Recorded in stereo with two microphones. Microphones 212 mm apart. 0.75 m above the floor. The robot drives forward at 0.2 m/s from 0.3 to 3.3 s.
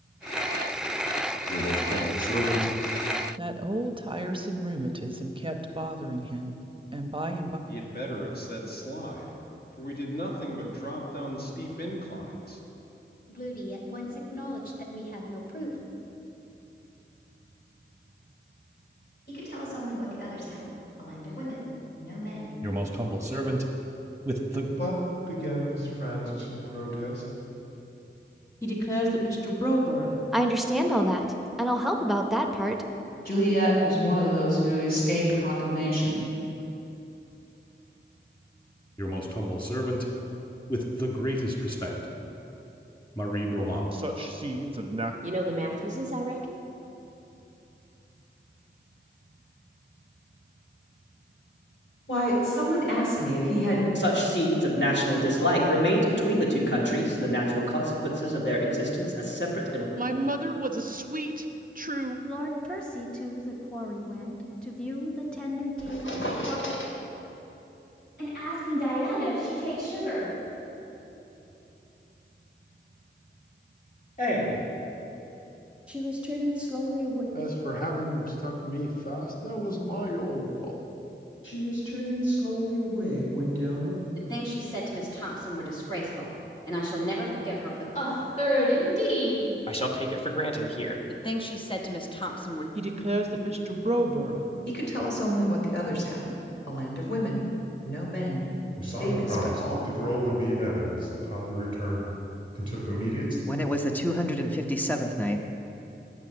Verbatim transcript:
That old tiresome rheumatism kept bothering him, and by and by, He had better have said slide, for we did nothing but drop down steep inclines. Gloody at once acknowledged that we had no proof. Your most humble servant, with the Buck began his frantic protest. He declares that Mister Broberg. I understand all that, and I'll help about that part. Juliet was one of those who escaped condemnation. Your most humble servant, with the greatest respect, Marie Bromont. Such scenes of nat- You know the Matthewses, I reckon? Why, someone asked me if he had such scenes of national dislike remained between the two countries, the natural consequences of their existence as separate and My mother was a sweet, true Lord Percy to the quarry went, to view the tender deed and asking Diana if she takes sugar. Ale. She was turning slowly away. As for having stuck me fast, that was my own fault. She was turning slowly away when Delbert. The things she said to Miss Thompson were disgraceful, and I shall never forgive her for them. A third indeed. I shall take it for granted here. The things she said to Miss Thompson were. He declares that Mister Broberg. He can tell us only what the others have. A land of women, no men. The sacrifice with the girl would be evidence upon their return, and took immediate. When it was the two hundred fifty-seventh night,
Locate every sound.
1.5 s a man speaking: 45° left (ahead or behind), 1.2 m; by 2.7 s 40° left (ahead or behind), 1.3 m
3.4 s a woman speaking: 25° right (ahead or behind), 0.6 m
7.7 s a man speaking: 50° left (ahead or behind), 1.5 m
13.3 s a woman speaking: 45° left (ahead or behind), 1.6 m
19.3 s a woman speaking: 55° left (ahead or behind), 3.5 m
22.6 s a man speaking: 15° right (ahead or behind), 0.9 m
24.8 s a man speaking: 60° left (ahead or behind), 3 m
28.6 s a woman speaking: 15° left (ahead or behind), 1.7 m
30.3 s a woman speaking: centre (ahead or behind), 0.6 m
33.2 s a woman speaking: 45° left (ahead or behind), 3.5 m
39.0 s a man speaking: 25° left (ahead or behind), 1.5 m
43.9 s a man speaking: 25° right (ahead or behind), 0.6 m
45.2 s a woman speaking: 35° right (ahead or behind), 0.7 m
52.1 s a woman speaking: 70° left (ahead or behind), 3.5 m
54.0 s a man speaking: 60° left (ahead or behind), 1.8 m
60.0 s a woman speaking: 45° right (ahead or behind), 0.6 m
62.3 s a woman speaking: 5° left (ahead or behind), 1.0 m
65.8 s a squeak: 70° left (ahead or behind), 1.1 m
68.2 s a woman speaking: 55° left (ahead or behind), 4 m
74.2 s a man speaking: 40° left (ahead or behind), 2.5 m
75.9 s a woman speaking: 5° right (ahead or behind), 1.2 m
77.3 s a man speaking: 45° left (ahead or behind), 1.3 m
81.4 s a woman speaking: 80° left, 4 m
84.2 s a woman speaking: 20° left (ahead or behind), 1.4 m
88.0 s a woman speaking: 35° left (ahead or behind), 2.5 m
89.7 s a man speaking: 30° left (ahead or behind), 0.9 m
91.1 s a woman speaking: 25° left (ahead or behind), 0.8 m
92.8 s a woman speaking: 30° right (ahead or behind), 0.9 m
94.7 s a woman speaking: 55° left (ahead or behind), 2.5 m
98.8 s a man speaking: 40° left (ahead or behind), 3.5 m
103.5 s a man speaking: 10° left (ahead or behind), 0.6 m